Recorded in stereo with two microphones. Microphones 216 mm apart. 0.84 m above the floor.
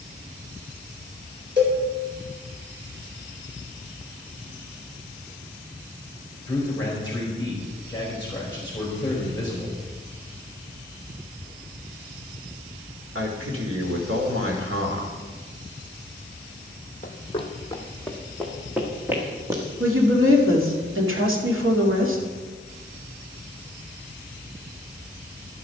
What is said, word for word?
Through the ran three D, jagged scratches were clearly visible. I pity you with all my heart. Will you believe this and trust me for the rest?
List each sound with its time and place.
1.6 s a cowbell: 50° right (ahead or behind), 3 m
6.5 s a man speaking: 15° left (ahead or behind), 4.5 m
13.2 s a man speaking: 80° right, 2.5 m
17.0 s running footsteps: 35° left (ahead or behind), 1.4 m; by 19.6 s 15° right (ahead or behind), 3 m
19.8 s a woman speaking: 70° right (ahead or behind), 2 m